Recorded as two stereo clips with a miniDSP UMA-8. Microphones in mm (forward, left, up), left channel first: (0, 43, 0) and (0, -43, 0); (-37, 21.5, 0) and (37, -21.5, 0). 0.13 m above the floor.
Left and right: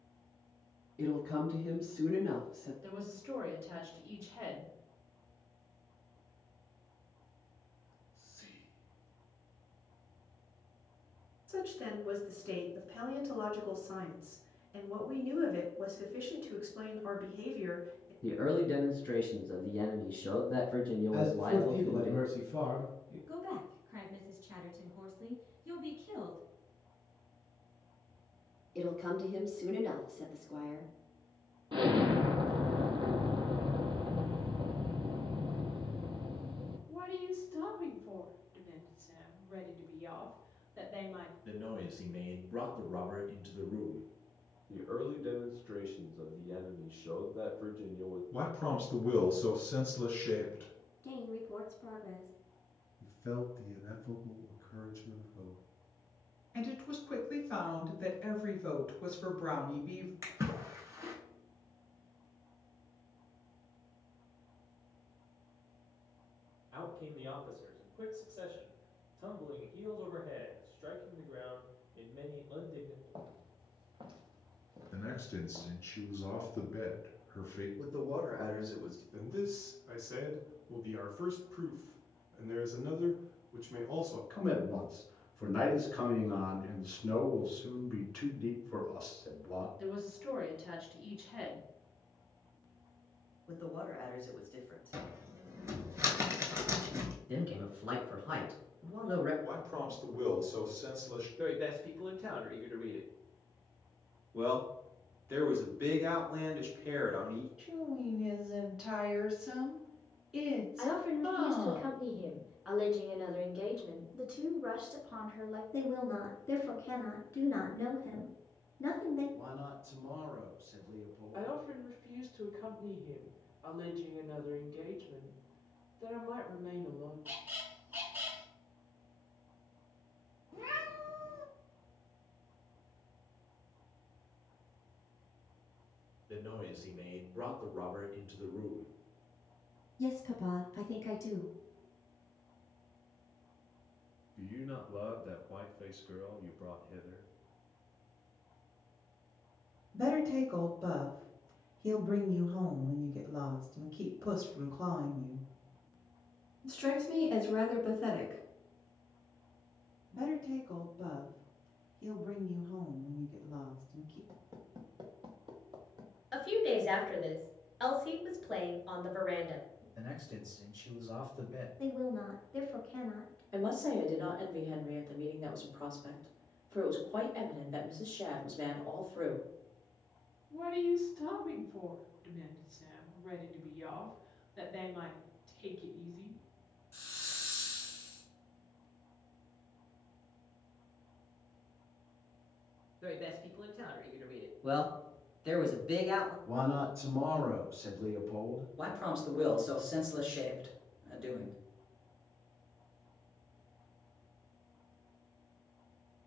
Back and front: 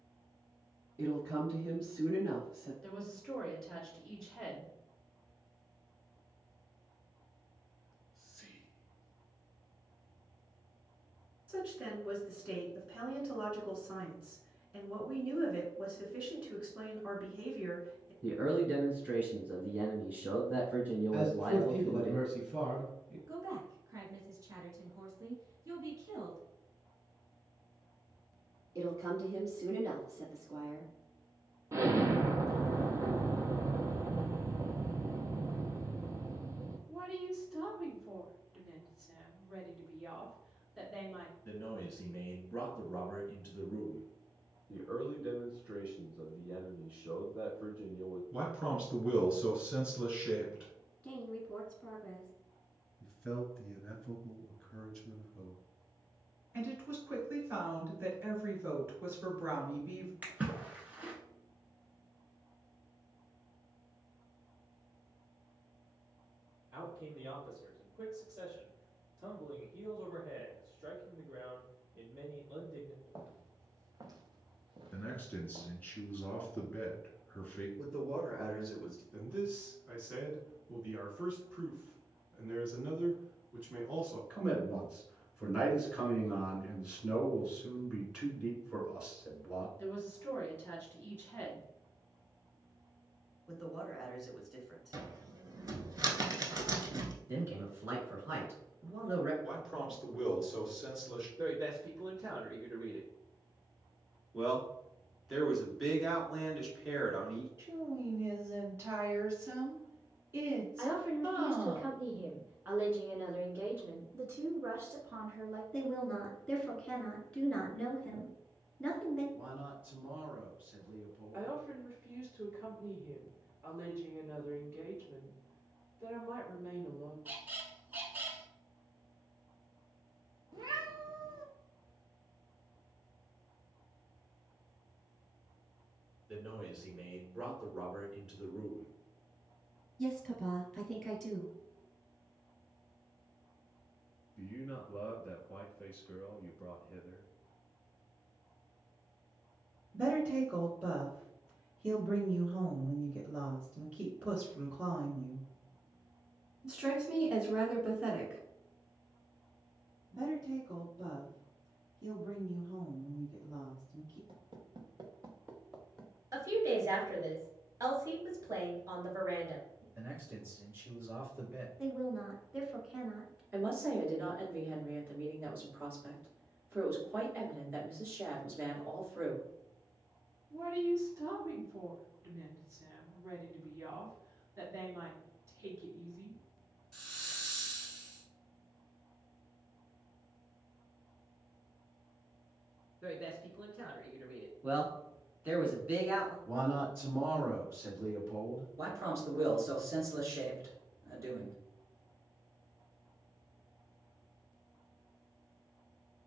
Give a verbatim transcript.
"It'll come to him soon enough," said There was a story attached to each head. See. Such then was the state of paleontological science, and what we knew of it was sufficient to explain our behavior. The early demonstrations of the enemy showed that Virginia was As liable for the people to at Mercy Farm. Go back, cried Missus Chatterton hoarsely. You'll be killed. It'll come to him soon enough, said the squire. What are you stopping for? Demanded Sam, ready to be off, that they might... The noise he made brought the robber into the room. The early demonstrations of the enemy showed that Virginia was... What prompts the will so senseless shaped? Dane reports progress. He felt the ineffable encouragement of hope. And it was quickly found that every vote was for Brownie Beaver. Out came the officers in quick succession, tumbling heels over head, striking the ground in many indignant... The next instant she was off the bed, her face... With the water adders it was... Then this, I said, will be our first proof, and there is another which may also... Come at once, for night is coming on, and the snow will soon be too deep for us, said Blanc. There was a story attached to each head. With the water adders it was different. Then came a flight for height. While no rec... What prompts the will so senseless... Very best people in town are eager to read it. Well, there was a big outlandish parrot on each... Chewing isn't tiresome. It's I often refused fun. to accompany him, alleging another engagement. The two rushed upon her like... They will not, therefore cannot, do not know him. Nothing that... Why not tomorrow, said Leopold. I often refused to accompany him, alleging another engagement, that I might remain alone. The noise he made brought the robber into the room. Yes, Papa, I think I do. Do you not love that white-faced girl you brought hither? Better take old Buff. He'll bring you home when you get lost and keep Puss from clawing you. It strikes me as rather pathetic. Better take old Buff. He'll bring you home when you get lost and keep... A few days after this, Elsie was playing on the veranda. The next instant, she was off the bed. They will not, therefore cannot. I must say I did not envy Henry at the meeting that was in prospect, for it was quite evident that Missus Shadd was mad all through. What are you stopping for? Demanded Sam, ready to be off, that they might take it easy. Very best people in town are eager to read it. Well, there was a big outline... Why not tomorrow, said Leopold. What prompts the will so senseless shaped? A doing.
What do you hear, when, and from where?
1.0 s a woman speaking: 40° right, 1.3 m; by 2.7 s 45° right, 1.9 m
2.8 s a woman speaking: 120° right, 1.4 m
7.8 s whispering: 65° left, 1.4 m
11.5 s a woman speaking: 75° right, 1.7 m
18.2 s a man speaking: 30° left, 1.6 m
21.1 s a man speaking: 55° left, 1.6 m
23.3 s a woman speaking: 50° right, 1.3 m
28.8 s a woman speaking: 5° right, 1.9 m
31.7 s an explosion: 80° right, 0.5 m
36.9 s a woman speaking: 110° right, 1.8 m
41.5 s a man speaking: straight behind, 1.1 m
44.7 s a man speaking: 75° right, 1.3 m
48.3 s a man speaking: 40° left, 1.7 m
51.0 s a woman speaking: 90° left, 1.1 m
53.0 s a man speaking: 70° left, 1.7 m
56.5 s a woman speaking: 20° left, 1.4 m
60.2 s a splash: 90° right, 1.0 m
66.7 s a man speaking: 70° right, 1.8 m
73.1 s footsteps: 100° right, 1.4 m; by 75.7 s 5° right, 1.2 m
74.9 s a man speaking: 100° left, 1.2 m
77.8 s a man speaking: 110° right, 1.7 m
79.1 s a man speaking: 85° right, 1.3 m
84.3 s a man speaking: 30° left, 1.6 m
89.8 s a woman speaking: 165° right, 1.3 m
93.5 s a man speaking: 65° left, 1.1 m
94.9 s a cupboard door: 45° right, 0.5 m
97.3 s a man speaking: 45° right, 1.5 m
99.4 s a man speaking: 110° right, 1.4 m
101.4 s a man speaking: 30° right, 1.6 m
104.3 s a man speaking: 120° right, 1.1 m
107.6 s a woman speaking: 10° right, 1.2 m
110.8 s a woman speaking: 10° right, 1.7 m
114.1 s a woman speaking: 25° right, 1.3 m
115.7 s a woman speaking: 80° left, 1.2 m
119.3 s a man speaking: 85° right, 1.3 m
121.3 s a woman speaking: 80° right, 1.8 m
127.2 s a squeak: 60° right, 0.6 m
130.5 s a cat meowing: 45° right, 0.7 m
136.3 s a man speaking: 100° right, 1.8 m
140.0 s a woman speaking: 70° left, 1.8 m
144.4 s a man speaking: 165° left, 1.2 m
149.9 s a woman speaking: 85° right, 1.5 m
156.6 s a woman speaking: 30° left, 1.1 m
160.1 s a woman speaking: 45° right, 1.8 m
164.3 s footsteps: 30° right, 1.3 m; by 166.1 s 130° right, 1.1 m
166.3 s a woman speaking: 5° right, 1.4 m
169.9 s a man speaking: 80° right, 1.9 m
171.8 s a woman speaking: 35° left, 1.1 m
173.5 s a woman speaking: 85° right, 2.0 m
180.5 s a woman speaking: 10° left, 1.5 m
186.9 s a hiss: 70° left, 1.6 m
193.0 s a man speaking: 60° right, 1.2 m
194.6 s a man speaking: 35° right, 1.0 m
196.4 s a man speaking: 75° right, 2.0 m
198.8 s a man speaking: 10° right, 1.4 m